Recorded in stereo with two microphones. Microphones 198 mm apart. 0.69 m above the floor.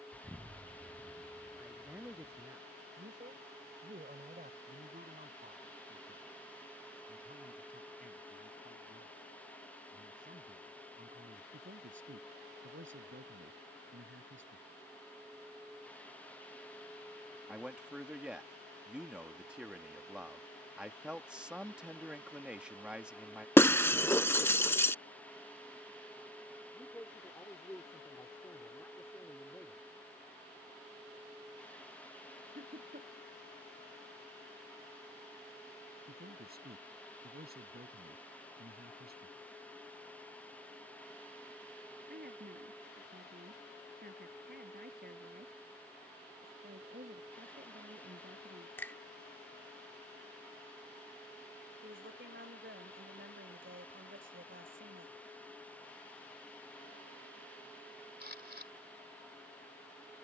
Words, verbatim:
I examined its mouth. You say? Yeah, and all that. Maybe my father, he said. I told him to take anything he could do. And at some point, Antonio, before he could speak, the voice said brokenly, in a half-whisper, I went further yet. You know the tyranny of love. I felt some tender inclination rising in my... You told people always lose something by scandal, notwithstanding the murder. Before he could speak, the voice said brokenly, in a half-whisper, I have none, replied James. Now have pads I serve life. Spelled over the prostrate body and belted on. He was looking round the room and remembering the day upon which he had last seen it.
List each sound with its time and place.
0.1 s an explosion: 5° right (ahead or behind)
1.6 s a man speaking: 10° right (ahead or behind)
3.0 s a man speaking: 45° right (ahead or behind)
4.7 s a man speaking: 45° right (ahead or behind)
11.5 s a man speaking: 80° right
17.5 s a man speaking: 5° right (ahead or behind)
23.6 s breaking glass: 10° left (ahead or behind)
26.7 s a man speaking: 15° left (ahead or behind)
32.4 s laughter: 45° right (ahead or behind)
36.1 s a man speaking: 55° right (ahead or behind)
42.1 s a woman speaking: 50° right (ahead or behind)
48.8 s a finger snap: 10° left (ahead or behind)
51.8 s a woman speaking: 75° right (ahead or behind)
58.2 s a camera shutter: 55° right (ahead or behind)